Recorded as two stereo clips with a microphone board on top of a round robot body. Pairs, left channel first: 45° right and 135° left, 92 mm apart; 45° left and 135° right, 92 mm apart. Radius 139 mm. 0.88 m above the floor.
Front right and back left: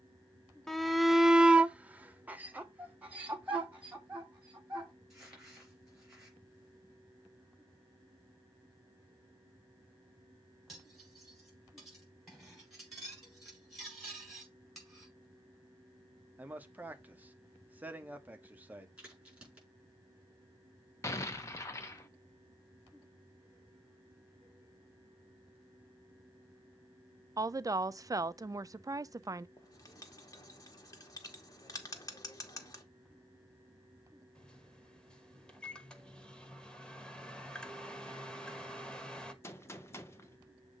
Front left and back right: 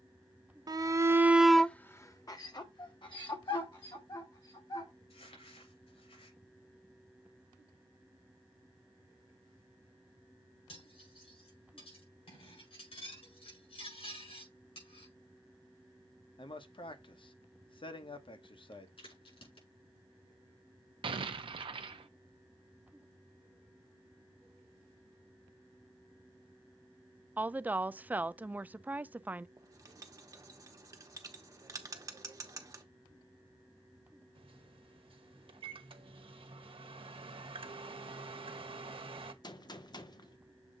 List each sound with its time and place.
0.7 s a shout: 130° right, 0.7 m; by 4.9 s 60° left, 1.9 m
5.1 s crumpling: 50° left, 3.5 m
10.7 s cutlery clinking: 45° left, 5 m
16.4 s a man speaking: 65° left, 1.1 m
19.0 s a crack: 55° left, 5.5 m
21.0 s an explosion: 105° right, 0.5 m
27.4 s a woman speaking: 160° left, 0.5 m
29.6 s writing: 90° right, 1.3 m
34.4 s a microwave: 125° right, 1.1 m
39.4 s a gunshot: 15° left, 0.9 m